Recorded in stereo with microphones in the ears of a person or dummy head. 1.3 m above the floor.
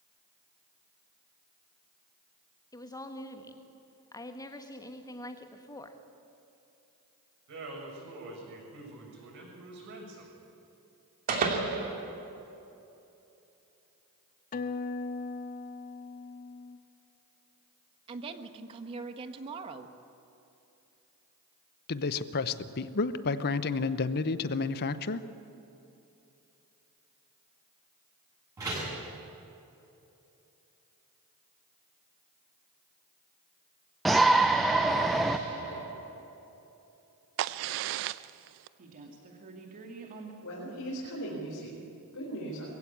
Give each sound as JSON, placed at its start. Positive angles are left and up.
{"t": 2.7, "sound": "a woman speaking", "side_deg": 15, "distance_m": 1.4}
{"t": 7.5, "sound": "a man speaking", "side_deg": -60, "distance_m": 7.0}
{"t": 11.3, "sound": "a door slam", "side_deg": -50, "distance_m": 3.0}
{"t": 14.5, "sound": "a guitar", "side_deg": 40, "distance_m": 0.9}
{"t": 18.1, "sound": "a woman speaking", "side_deg": -30, "distance_m": 1.4}
{"t": 21.9, "sound": "a man speaking", "side_deg": 55, "distance_m": 0.9}
{"t": 28.6, "sound": "a door slam", "side_deg": -20, "distance_m": 7.0}
{"t": 34.0, "sound": "a shout", "side_deg": -5, "distance_m": 0.6}
{"t": 37.4, "sound": "a crack", "side_deg": -55, "distance_m": 0.5}
{"t": 38.8, "sound": "a woman speaking", "side_deg": -45, "distance_m": 2.5}
{"t": 40.4, "sound": "a woman speaking", "side_deg": 90, "distance_m": 4.5}